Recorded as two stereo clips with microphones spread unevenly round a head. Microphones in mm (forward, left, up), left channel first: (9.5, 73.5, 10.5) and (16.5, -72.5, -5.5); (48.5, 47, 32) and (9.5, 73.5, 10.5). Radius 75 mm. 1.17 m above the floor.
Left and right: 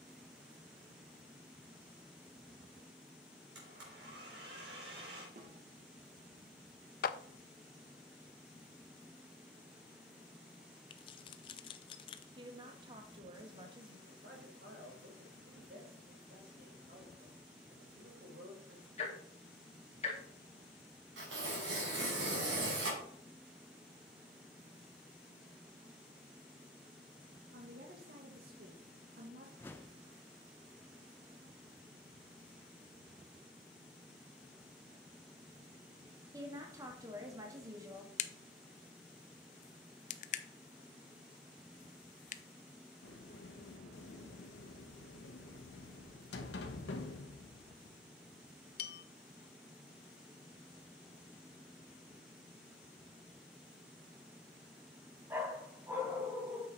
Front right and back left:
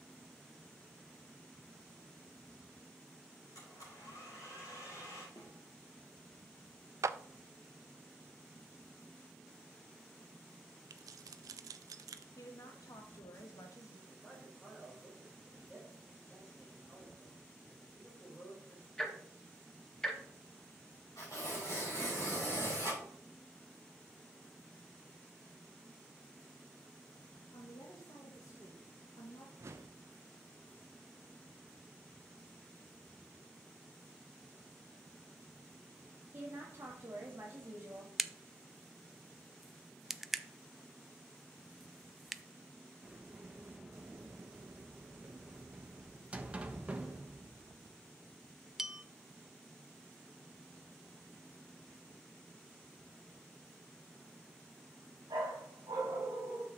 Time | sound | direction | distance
3.5 | a blender | 80° right | 4.5 m
5.3 | a snare drum | 55° right | 3 m
7.0 | a clap | 110° left | 0.6 m
10.9 | keys jangling | 145° left | 0.6 m
12.4 | a woman speaking | 30° right | 1.8 m
14.1 | a man speaking | 115° right | 3.5 m
19.0 | ticking | 45° left | 2.5 m
21.2 | tearing paper | 100° right | 3.5 m
27.5 | a woman speaking | 70° right | 1.4 m
29.6 | a whoosh | 170° left | 0.7 m
36.3 | a woman speaking | 155° right | 1.9 m
38.2 | a crack | 95° left | 0.6 m
43.0 | a sliding door | 90° left | 1.3 m
48.8 | a bell | 70° left | 0.7 m
55.3 | a dog barking | 165° right | 1.8 m